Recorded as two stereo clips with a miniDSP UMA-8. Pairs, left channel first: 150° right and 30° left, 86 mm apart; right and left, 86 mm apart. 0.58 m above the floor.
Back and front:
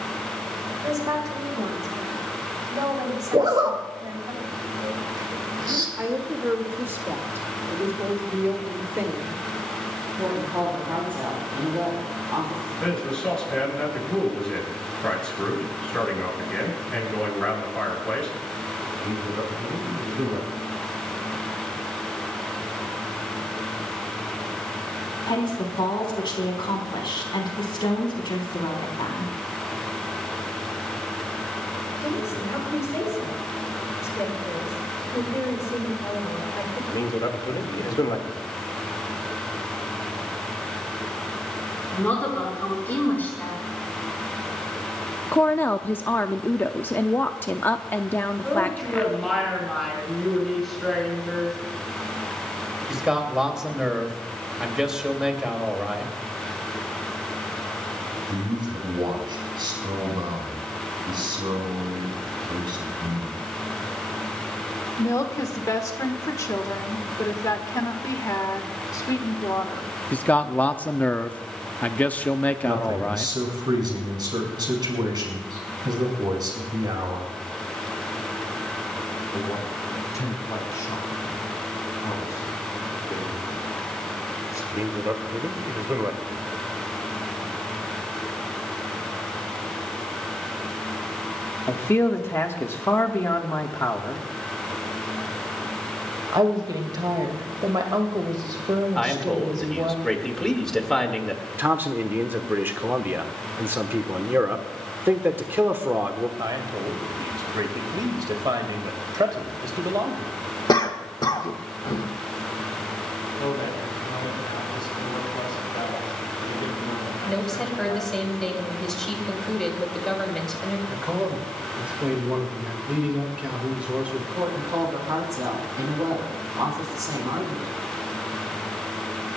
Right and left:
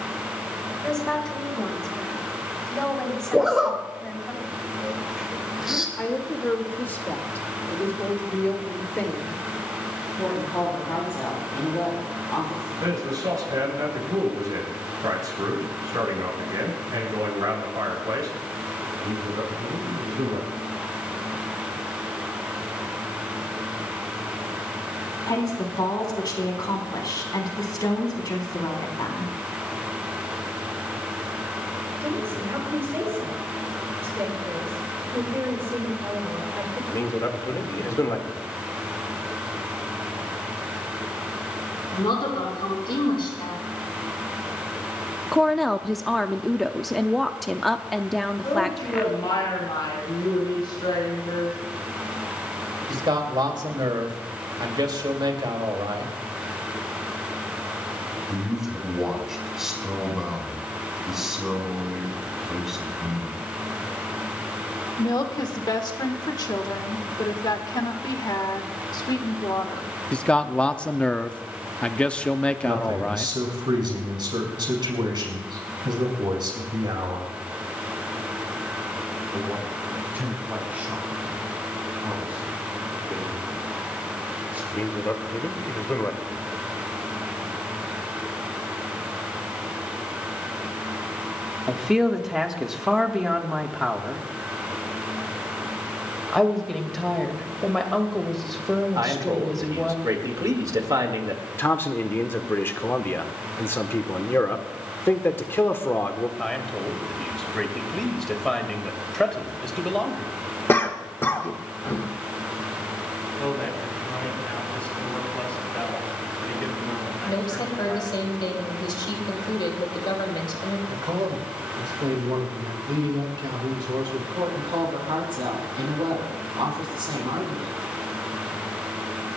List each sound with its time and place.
0.8 s a woman speaking: 10° right, 3.5 m
3.3 s a zipper: 5° left, 2 m
6.0 s a woman speaking: 30° right, 2 m
10.2 s a woman speaking: 30° right, 3.5 m
12.8 s a man speaking: 130° left, 8 m
19.0 s a man speaking: 80° left, 8.5 m
25.3 s a woman speaking: 130° right, 4.5 m
32.0 s a woman speaking: 155° left, 10 m
36.9 s a man speaking: 130° right, 1.9 m
41.9 s a woman speaking: 80° right, 6 m
45.3 s a woman speaking: straight behind, 0.6 m
48.4 s a woman speaking: 60° right, 7 m
52.9 s a man speaking: 110° left, 3 m
58.3 s a man speaking: 5° left, 5 m
65.0 s a woman speaking: 110° right, 1.6 m
70.1 s a man speaking: 135° right, 0.7 m
72.6 s a man speaking: 65° left, 5.5 m
79.3 s a man speaking: 160° left, 7 m
84.7 s a man speaking: 25° right, 1.7 m
91.7 s a man speaking: 170° left, 1.5 m
96.3 s a woman speaking: 5° right, 2.5 m
99.0 s a man speaking: 125° left, 2 m
101.6 s a man speaking: 30° right, 1.3 m
106.4 s a man speaking: 5° right, 2.5 m
110.7 s a cough: 145° right, 1.5 m
113.4 s a man speaking: 165° right, 4.5 m
117.3 s a woman speaking: 65° right, 3.5 m
120.9 s a man speaking: 105° left, 2 m
124.3 s a woman speaking: 75° left, 5.5 m